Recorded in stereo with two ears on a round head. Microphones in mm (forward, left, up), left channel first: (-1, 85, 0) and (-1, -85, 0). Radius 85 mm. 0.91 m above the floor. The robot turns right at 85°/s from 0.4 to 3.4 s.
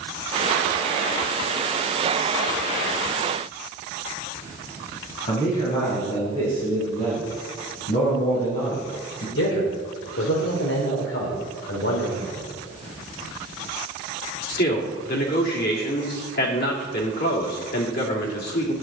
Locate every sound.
5.3 s a man speaking: 40° left (ahead or behind), 4.5 m
9.4 s a man speaking: 75° left (ahead or behind), 3 m
14.5 s a man speaking: 55° left (ahead or behind), 2.5 m